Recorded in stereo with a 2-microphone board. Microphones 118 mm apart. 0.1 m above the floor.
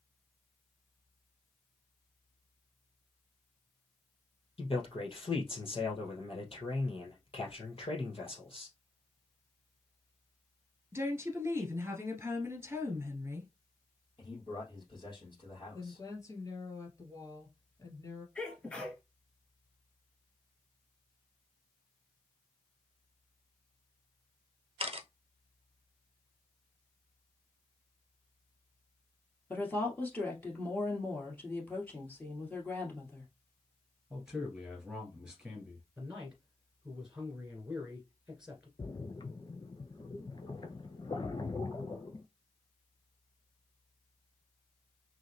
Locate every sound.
4.6 s a man speaking: 50° left (ahead or behind), 2.5 m
10.9 s a woman speaking: 20° right (ahead or behind), 1.6 m
14.2 s a man speaking: 45° left (ahead or behind), 2.5 m
15.7 s a woman speaking: 30° left (ahead or behind), 2.5 m
18.4 s a sneeze: 10° left (ahead or behind), 1.4 m
24.8 s a camera shutter: 55° right (ahead or behind), 0.8 m
29.5 s a woman speaking: 15° left (ahead or behind), 2 m
34.1 s a man speaking: 5° right (ahead or behind), 2 m
36.0 s a man speaking: 5° right (ahead or behind), 1.7 m
38.8 s a splash: 40° left (ahead or behind), 0.7 m